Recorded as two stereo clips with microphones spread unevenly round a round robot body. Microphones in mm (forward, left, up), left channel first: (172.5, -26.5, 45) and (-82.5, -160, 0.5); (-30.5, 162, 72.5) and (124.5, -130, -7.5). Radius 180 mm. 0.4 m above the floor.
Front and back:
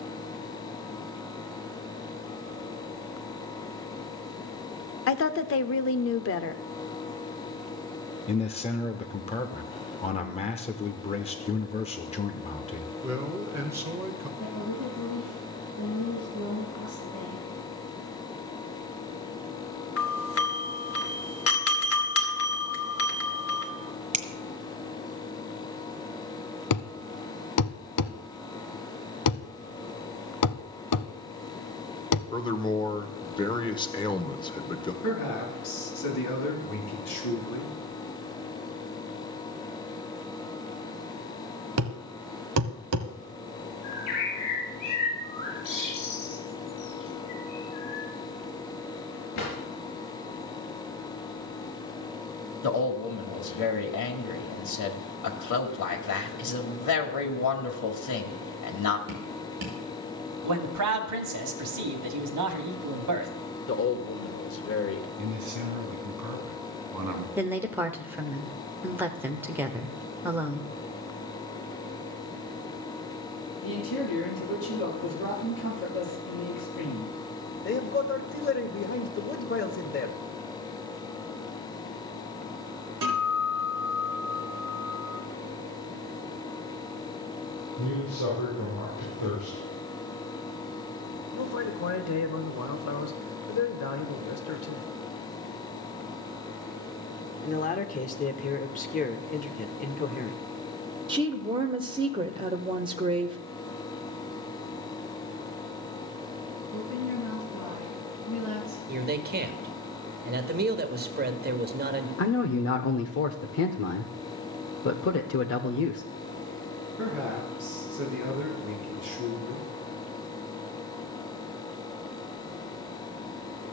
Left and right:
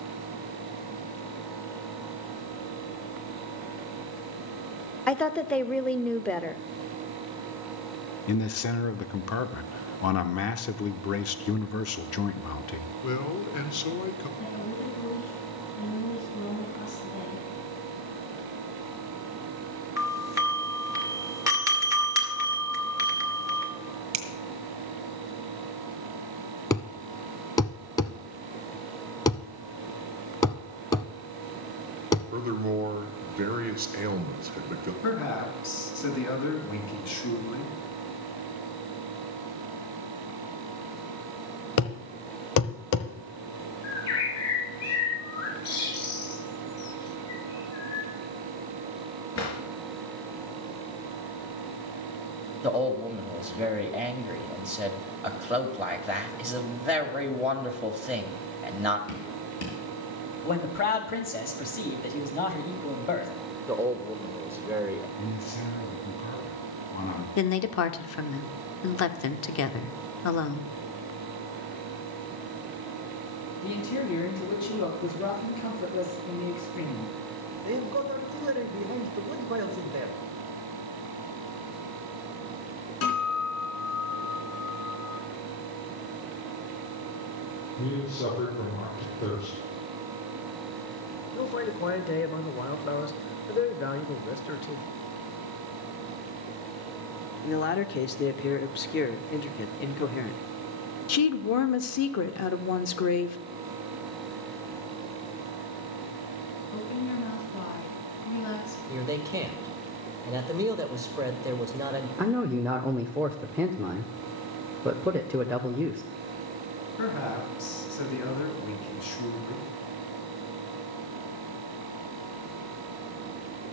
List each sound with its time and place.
5.1 s a woman speaking: 15° left, 0.9 m
8.3 s a man speaking: 95° left, 0.8 m
13.0 s a man speaking: 140° left, 1.3 m
14.4 s a woman speaking: 120° left, 5.5 m
20.0 s a doorbell: straight ahead, 2 m
24.1 s a finger snap: 90° right, 1.7 m
26.7 s a thud: 40° left, 0.8 m
32.3 s a man speaking: 50° right, 1.2 m
35.0 s a man speaking: 70° left, 5 m
41.8 s a thud: 165° left, 0.9 m
43.8 s a bird: 75° left, 5.5 m
49.4 s a drawer: 75° left, 5 m
52.6 s a man speaking: 20° left, 1.8 m
59.1 s dripping: 170° left, 4.5 m
60.4 s a man speaking: 170° right, 2 m
63.7 s a man speaking: 5° left, 1.6 m
65.2 s a man speaking: 175° right, 4 m
67.4 s a woman speaking: 145° left, 0.9 m
73.6 s a man speaking: 85° left, 9.5 m
77.7 s a man speaking: 25° right, 1.5 m
83.0 s a guitar: 165° left, 3.5 m
87.8 s a man speaking: 65° left, 5 m
91.3 s a man speaking: 60° left, 1.7 m
97.4 s a man speaking: 70° left, 0.9 m
101.1 s a woman speaking: 155° left, 1.0 m
106.7 s a woman speaking: 120° left, 5.5 m
108.9 s a man speaking: 125° right, 1.4 m
112.2 s a man speaking: 5° left, 1.0 m
117.0 s a man speaking: 120° left, 5.5 m